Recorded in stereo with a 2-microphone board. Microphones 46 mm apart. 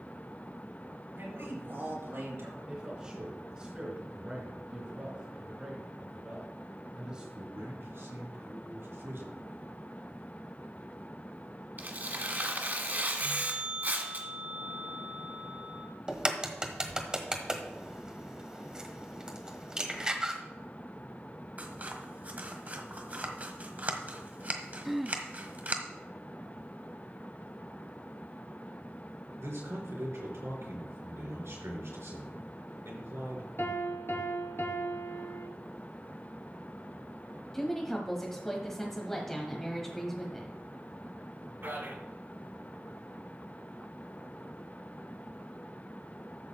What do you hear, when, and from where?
1.2 s a man speaking: 55° right (ahead or behind), 4.5 m; by 2.6 s 60° right (ahead or behind), 3.5 m
2.7 s a man speaking: 20° right (ahead or behind), 3 m
7.3 s a man speaking: 60° right (ahead or behind), 3 m
11.8 s tearing paper: 40° right (ahead or behind), 1.4 m
13.2 s a bell: 30° right (ahead or behind), 0.7 m
16.1 s a crack: 15° right (ahead or behind), 1.3 m
21.6 s scissors: 35° right (ahead or behind), 1.3 m
24.8 s throat clearing: centre (ahead or behind), 0.5 m
29.4 s a man speaking: 70° right (ahead or behind), 4.5 m
33.6 s a piano: 55° left (ahead or behind), 1.7 m
37.5 s a woman speaking: 5° left (ahead or behind), 1.4 m
41.6 s a man speaking: 55° right (ahead or behind), 2.5 m